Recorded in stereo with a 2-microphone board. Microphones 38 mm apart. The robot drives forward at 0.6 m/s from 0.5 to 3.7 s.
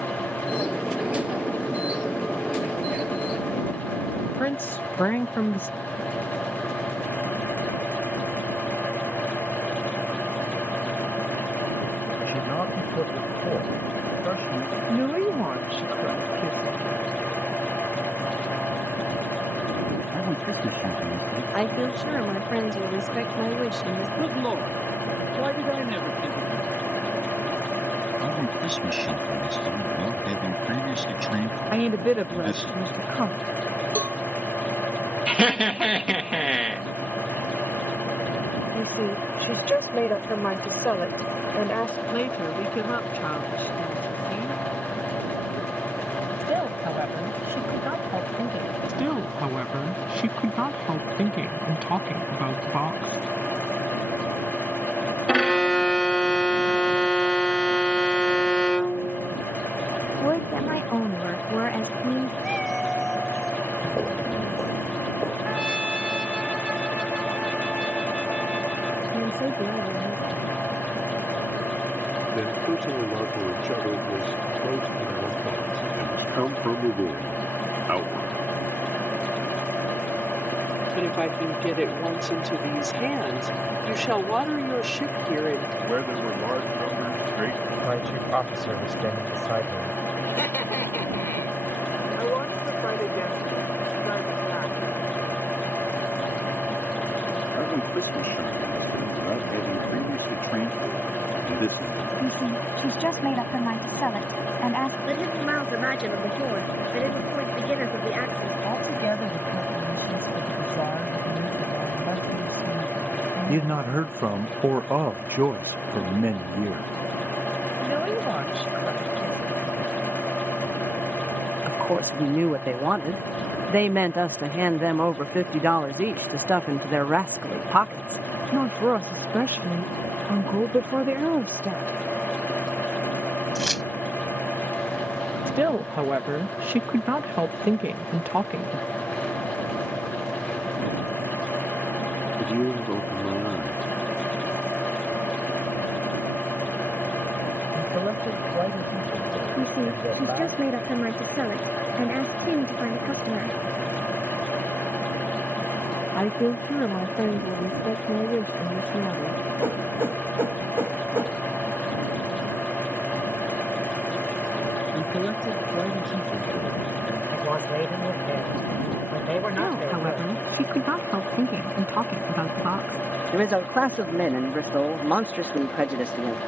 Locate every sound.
4.3 s a woman speaking: 55° left (ahead or behind)
12.2 s a man speaking: 50° left (ahead or behind)
14.9 s a woman speaking: 30° right (ahead or behind)
20.1 s a man speaking: 60° right (ahead or behind)
21.5 s a woman speaking: 15° left (ahead or behind)
24.2 s a man speaking: 35° right (ahead or behind)
28.2 s a man speaking: 20° right (ahead or behind)
31.7 s a woman speaking: 35° right (ahead or behind)
34.0 s a cowbell: 50° right (ahead or behind)
35.3 s laughter: 25° right (ahead or behind)
38.7 s a woman speaking: 45° left (ahead or behind)
42.1 s a woman speaking: 50° left (ahead or behind)
46.4 s a woman speaking: 70° right (ahead or behind)
48.9 s a woman speaking: 30° right (ahead or behind)
55.3 s a violin: 20° left (ahead or behind)
60.2 s a woman speaking: 50° left (ahead or behind)
62.4 s a cat meowing: 10° right (ahead or behind)
63.8 s footsteps: centre (ahead or behind)
65.5 s a trumpet: 25° right (ahead or behind)
69.1 s a woman speaking: 65° right (ahead or behind)
72.3 s a man speaking: 20° right (ahead or behind)
76.0 s a man speaking: 50° right (ahead or behind)
81.0 s a woman speaking: 10° right (ahead or behind)
85.8 s a man speaking: 50° right (ahead or behind)
87.8 s a man speaking: 5° right (ahead or behind)
90.3 s laughter: 60° left (ahead or behind)
92.2 s a woman speaking: 85° left
97.5 s a man speaking: 85° left
102.2 s a woman speaking: 35° left (ahead or behind)
105.1 s a woman speaking: 25° right (ahead or behind)
108.7 s a woman speaking: 85° left
113.5 s a man speaking: 65° right (ahead or behind)
117.8 s a woman speaking: 25° right (ahead or behind)
121.7 s a woman speaking: 45° right (ahead or behind)
128.5 s a woman speaking: 40° right (ahead or behind)
133.6 s keys jangling: 20° left (ahead or behind)
135.5 s a woman speaking: 55° right (ahead or behind)
142.4 s a man speaking: 35° left (ahead or behind)
147.7 s a man speaking: 75° right (ahead or behind)
149.6 s a woman speaking: 45° right (ahead or behind)
156.2 s a woman speaking: 65° left (ahead or behind)
159.6 s a whoosh: 85° right
164.9 s a man speaking: 10° left (ahead or behind)
167.3 s a man speaking: 25° left (ahead or behind)
169.6 s a woman speaking: 60° right (ahead or behind)
173.3 s a man speaking: 35° right (ahead or behind)